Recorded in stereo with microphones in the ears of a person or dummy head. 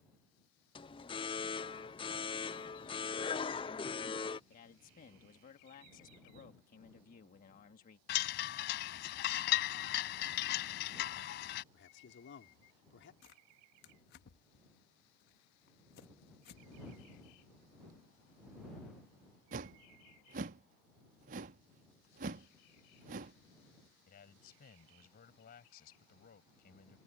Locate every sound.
0.8 s an alarm: 20° left (ahead or behind)
4.5 s a man speaking: 45° left (ahead or behind)
8.1 s a chime: 60° left (ahead or behind)
11.7 s a man speaking: 65° left (ahead or behind)
13.2 s tearing paper: 60° left (ahead or behind)
19.5 s a whoosh: 40° right (ahead or behind)
24.1 s a man speaking: 50° left (ahead or behind)